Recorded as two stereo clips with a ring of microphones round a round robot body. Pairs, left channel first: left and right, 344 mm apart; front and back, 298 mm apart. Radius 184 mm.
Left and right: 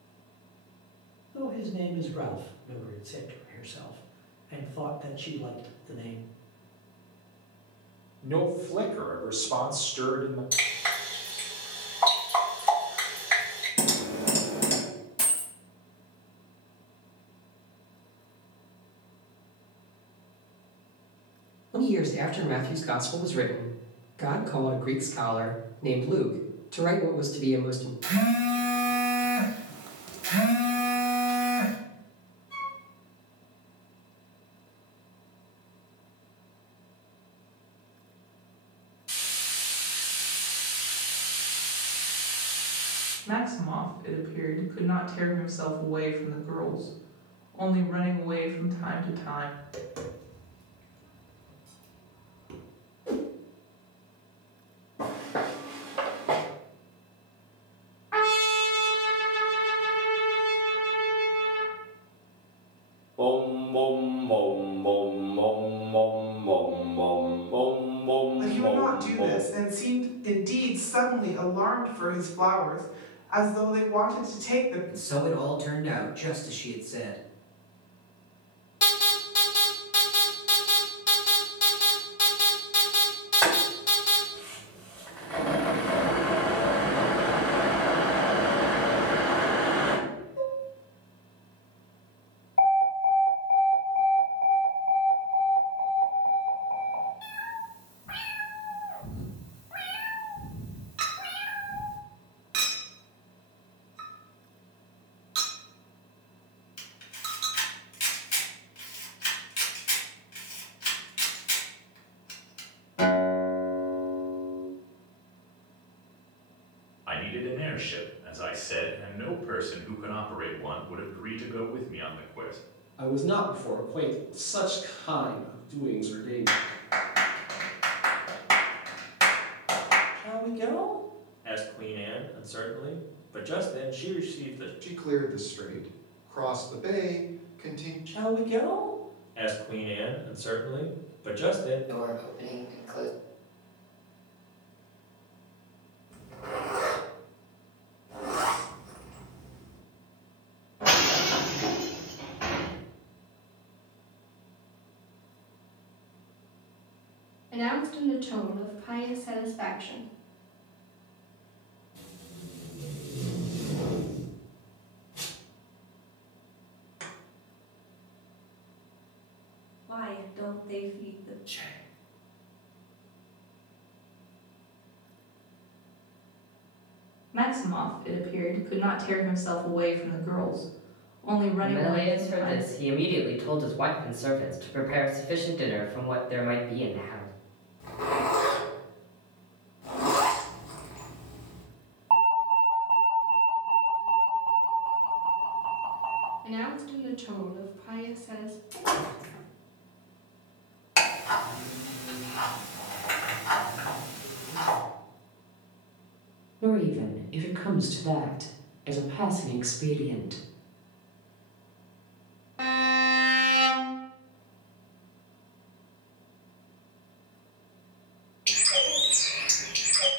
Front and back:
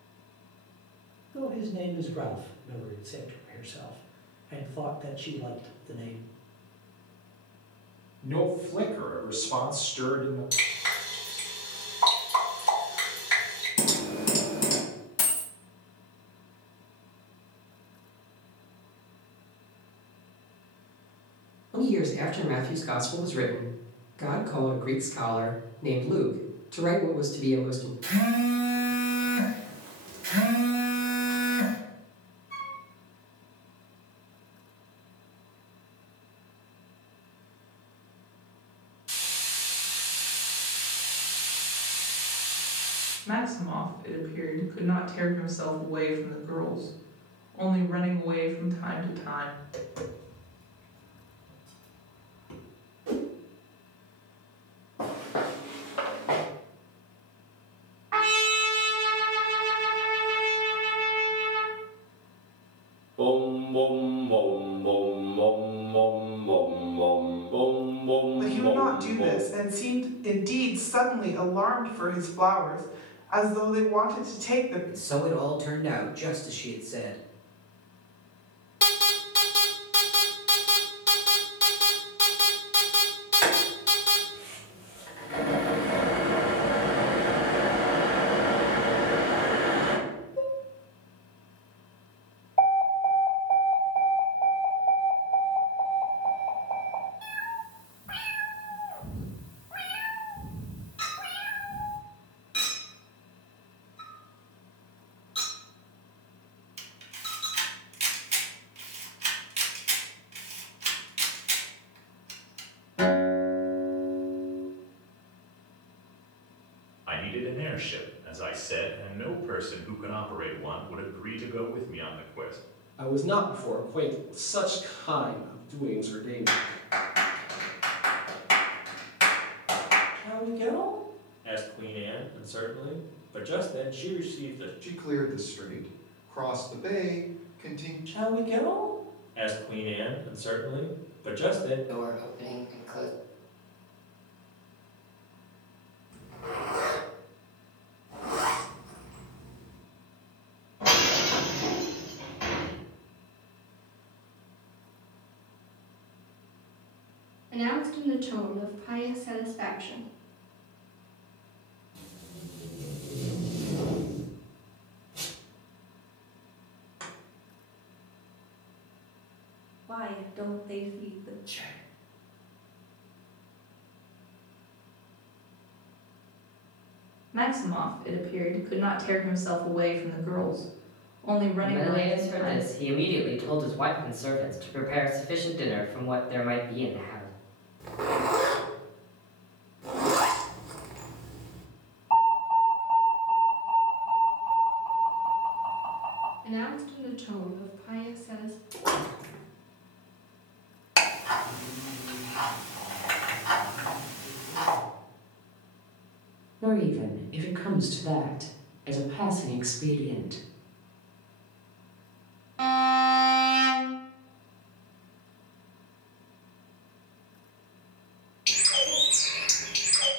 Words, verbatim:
Though his name is Ralph, Mildred said to herself, and thought that she liked the name. No flicker of response stirred in the... Twenty years after Matthew's Gospel was written, God called a Greek scholar named Luke to write what was to be a most Maximoff, it appeared, could not tear himself away from the girls, only running away from time to time. But he would not do this, and seemed indeed suddenly alarmed for his flowers, as though they wanted to take them. So it all turned out just as she had said. Airship, as I said, and no person who can operate one would agree to go with me on the quest. I was not before acquainted with such kind of doings or dangers. Shall we go? Asked Queen Anne, uncertainly, but just then she received the... She cleared the strait, crossed the bay, continued... Shall we go? Asked Queen Anne, uncertainly, but just then... Door opening and closing. Announced in a tone of pious satisfaction. Why don't they feed the child? Maximoff, it appeared, could not tear himself away from the girls, only running away. When Menelaus heard this, he immediately told his wife and servants to prepare sufficient dinner from what there might be in the house. Announced in a tone of pious satisfaction. Or even, if it comes to that, as a passing expedient.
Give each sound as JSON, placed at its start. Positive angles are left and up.
{"t": 1.3, "sound": "a man speaking", "azimuth_deg": 55, "distance_m": 1.0}
{"t": 8.2, "sound": "a man speaking", "azimuth_deg": -20, "distance_m": 1.3}
{"t": 10.5, "sound": "dripping", "azimuth_deg": 5, "distance_m": 1.8}
{"t": 13.8, "sound": "typing on a keyboard", "azimuth_deg": 5, "distance_m": 1.7}
{"t": 15.2, "sound": "a dropped coin", "azimuth_deg": 15, "distance_m": 0.6}
{"t": 21.7, "sound": "a man speaking", "azimuth_deg": 35, "distance_m": 1.2}
{"t": 28.0, "sound": "a phone buzzing", "azimuth_deg": -120, "distance_m": 0.7}
{"t": 32.5, "sound": "a flute", "azimuth_deg": 60, "distance_m": 1.1}
{"t": 39.1, "sound": "frying", "azimuth_deg": 35, "distance_m": 1.7}
{"t": 43.2, "sound": "a woman speaking", "azimuth_deg": 40, "distance_m": 1.7}
{"t": 49.6, "sound": "tapping", "azimuth_deg": -35, "distance_m": 0.9}
{"t": 53.1, "sound": "a whoosh", "azimuth_deg": 175, "distance_m": 0.7}
{"t": 55.0, "sound": "footsteps", "azimuth_deg": 30, "distance_m": 1.2}
{"t": 58.1, "sound": "a trumpet", "azimuth_deg": 175, "distance_m": 0.9}
{"t": 63.2, "sound": "singing", "azimuth_deg": -170, "distance_m": 0.9}
{"t": 68.4, "sound": "a woman speaking", "azimuth_deg": 65, "distance_m": 1.9}
{"t": 74.9, "sound": "a man speaking", "azimuth_deg": 75, "distance_m": 1.7}
{"t": 78.8, "sound": "an alarm", "azimuth_deg": 55, "distance_m": 1.4}
{"t": 83.4, "sound": "boiling", "azimuth_deg": 10, "distance_m": 1.9}
{"t": 90.4, "sound": "dishes clattering", "azimuth_deg": 80, "distance_m": 0.7}
{"t": 92.6, "sound": "an alarm", "azimuth_deg": 50, "distance_m": 1.6}
{"t": 97.2, "sound": "a cat meowing", "azimuth_deg": 65, "distance_m": 1.5}
{"t": 101.0, "sound": "a clink", "azimuth_deg": -70, "distance_m": 0.6}
{"t": 106.8, "sound": "a camera shutter", "azimuth_deg": 115, "distance_m": 1.0}
{"t": 113.0, "sound": "a guitar", "azimuth_deg": 70, "distance_m": 1.3}
{"t": 117.1, "sound": "a man speaking", "azimuth_deg": -5, "distance_m": 1.8}
{"t": 123.0, "sound": "a man speaking", "azimuth_deg": 40, "distance_m": 1.4}
{"t": 126.5, "sound": "a clap", "azimuth_deg": 10, "distance_m": 1.7}
{"t": 130.2, "sound": "a man speaking", "azimuth_deg": 25, "distance_m": 0.9}
{"t": 134.8, "sound": "a man speaking", "azimuth_deg": -55, "distance_m": 1.2}
{"t": 138.1, "sound": "a man speaking", "azimuth_deg": 40, "distance_m": 1.0}
{"t": 141.9, "sound": "a microwave", "azimuth_deg": 20, "distance_m": 1.7}
{"t": 146.1, "sound": "a zipper", "azimuth_deg": 10, "distance_m": 1.4}
{"t": 150.8, "sound": "breaking glass", "azimuth_deg": 5, "distance_m": 1.6}
{"t": 157.5, "sound": "a woman speaking", "azimuth_deg": 170, "distance_m": 1.4}
{"t": 161.9, "sound": "tape being pulled", "azimuth_deg": 75, "distance_m": 1.5}
{"t": 167.0, "sound": "chopping", "azimuth_deg": -135, "distance_m": 1.1}
{"t": 169.9, "sound": "a woman speaking", "azimuth_deg": 100, "distance_m": 0.9}
{"t": 171.5, "sound": "whispering", "azimuth_deg": 50, "distance_m": 0.7}
{"t": 177.3, "sound": "a woman speaking", "azimuth_deg": 25, "distance_m": 1.9}
{"t": 181.6, "sound": "a man speaking", "azimuth_deg": 40, "distance_m": 1.6}
{"t": 187.8, "sound": "a zipper", "azimuth_deg": 90, "distance_m": 0.7}
{"t": 192.1, "sound": "an alarm", "azimuth_deg": -30, "distance_m": 1.1}
{"t": 196.4, "sound": "a woman speaking", "azimuth_deg": -30, "distance_m": 1.0}
{"t": 198.7, "sound": "a splash", "azimuth_deg": 75, "distance_m": 1.0}
{"t": 201.0, "sound": "ticking", "azimuth_deg": 45, "distance_m": 1.2}
{"t": 206.6, "sound": "a woman speaking", "azimuth_deg": -115, "distance_m": 0.9}
{"t": 212.6, "sound": "a violin", "azimuth_deg": -175, "distance_m": 0.7}
{"t": 218.5, "sound": "a bird", "azimuth_deg": 5, "distance_m": 1.0}